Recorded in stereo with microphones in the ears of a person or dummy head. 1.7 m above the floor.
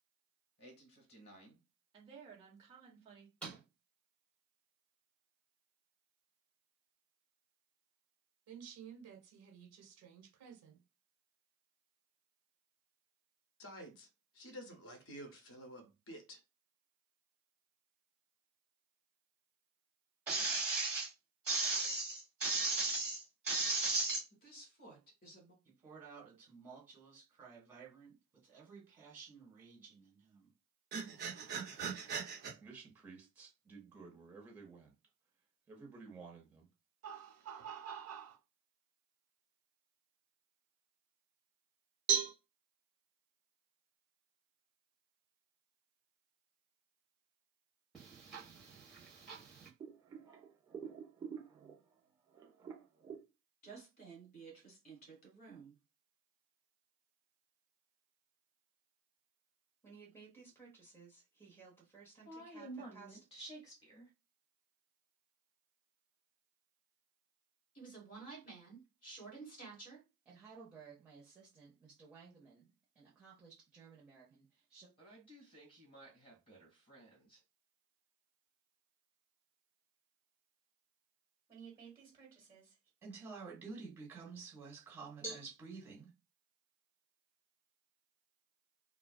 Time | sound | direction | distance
0.6 | a man speaking | 50° left (ahead or behind) | 1.0 m
1.9 | a woman speaking | 30° right (ahead or behind) | 1.0 m
3.4 | a door slam | 5° left (ahead or behind) | 1.3 m
8.5 | a woman speaking | 80° right | 1.1 m
13.6 | a man speaking | 65° left (ahead or behind) | 0.5 m
20.3 | breaking glass | 15° right (ahead or behind) | 1.9 m
24.3 | a woman speaking | 50° left (ahead or behind) | 1.1 m
25.6 | a man speaking | 20° right (ahead or behind) | 1.6 m
30.9 | breathing | 55° right (ahead or behind) | 0.9 m
32.6 | a man speaking | 15° right (ahead or behind) | 0.9 m
37.0 | laughter | 80° right | 1.0 m
42.1 | a cowbell | 55° right (ahead or behind) | 0.6 m
48.0 | ticking | 5° right (ahead or behind) | 1.1 m
49.8 | boiling | 25° right (ahead or behind) | 0.6 m
53.6 | a woman speaking | 45° left (ahead or behind) | 1.3 m
59.8 | a woman speaking | 10° left (ahead or behind) | 1.1 m
62.2 | a woman speaking | 25° left (ahead or behind) | 1.4 m
67.8 | a woman speaking | 40° left (ahead or behind) | 1.3 m
70.2 | a woman speaking | 15° right (ahead or behind) | 0.7 m
75.0 | a woman speaking | 30° left (ahead or behind) | 1.4 m
81.5 | a woman speaking | 20° right (ahead or behind) | 1.7 m
83.0 | a woman speaking | 15° right (ahead or behind) | 1.6 m
85.2 | a cowbell | 40° left (ahead or behind) | 0.5 m